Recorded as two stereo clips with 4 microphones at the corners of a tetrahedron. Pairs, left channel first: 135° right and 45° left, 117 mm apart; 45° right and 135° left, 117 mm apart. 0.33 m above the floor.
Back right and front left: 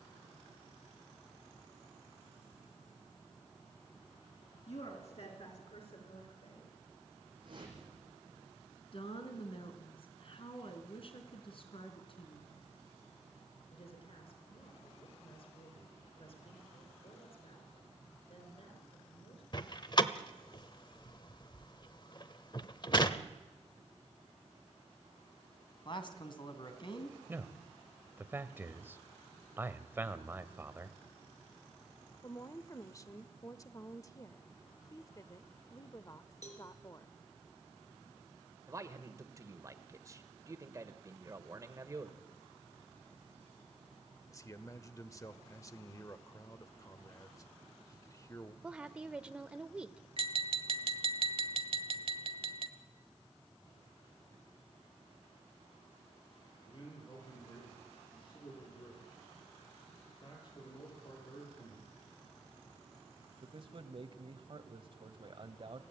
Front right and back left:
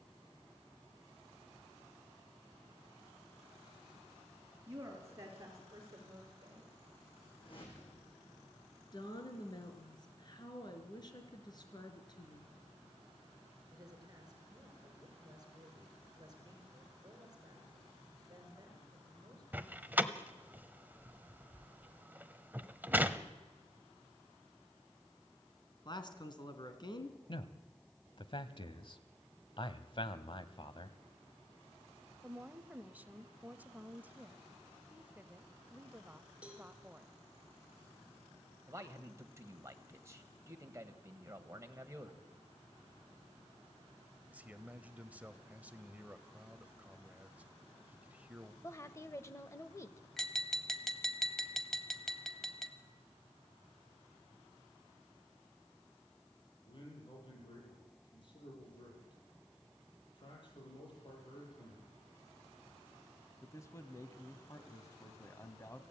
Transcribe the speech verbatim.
You are a steadfast person, Earth. Dawn in the mountains. How I wish I could describe it to you. It is a task less worthy, less painful, or less bad than that of most people. Last comes the liver of Cain. No. The fact is, I have found my father. For more information or to volunteer, please visit LibriVox dot org. If I hadn't looked to you like this, do you think I'd have been here a warning, Namur? As he imagined himself passing near a crowd of comrades, here we'll have the original in a week. Wind helping break considerable bridge. Tracks for the most part very clean. But this would make me heartless towards my undoubted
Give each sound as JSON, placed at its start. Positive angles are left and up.
{"t": 4.7, "sound": "a woman speaking", "azimuth_deg": -160, "distance_m": 5.5}
{"t": 7.4, "sound": "a whoosh", "azimuth_deg": -5, "distance_m": 7.0}
{"t": 8.9, "sound": "a woman speaking", "azimuth_deg": -95, "distance_m": 3.5}
{"t": 13.7, "sound": "a woman speaking", "azimuth_deg": -170, "distance_m": 5.0}
{"t": 19.5, "sound": "a door slam", "azimuth_deg": -160, "distance_m": 1.0}
{"t": 25.9, "sound": "a man speaking", "azimuth_deg": -90, "distance_m": 2.5}
{"t": 27.3, "sound": "a man speaking", "azimuth_deg": -25, "distance_m": 1.4}
{"t": 32.2, "sound": "a woman speaking", "azimuth_deg": -165, "distance_m": 0.9}
{"t": 36.4, "sound": "a cowbell", "azimuth_deg": -145, "distance_m": 4.5}
{"t": 38.7, "sound": "a man speaking", "azimuth_deg": 90, "distance_m": 1.4}
{"t": 44.3, "sound": "a man speaking", "azimuth_deg": -160, "distance_m": 1.1}
{"t": 48.6, "sound": "a woman speaking", "azimuth_deg": -25, "distance_m": 1.1}
{"t": 50.2, "sound": "tapping", "azimuth_deg": 40, "distance_m": 1.1}
{"t": 56.6, "sound": "a man speaking", "azimuth_deg": -90, "distance_m": 9.5}
{"t": 63.4, "sound": "a man speaking", "azimuth_deg": 15, "distance_m": 1.7}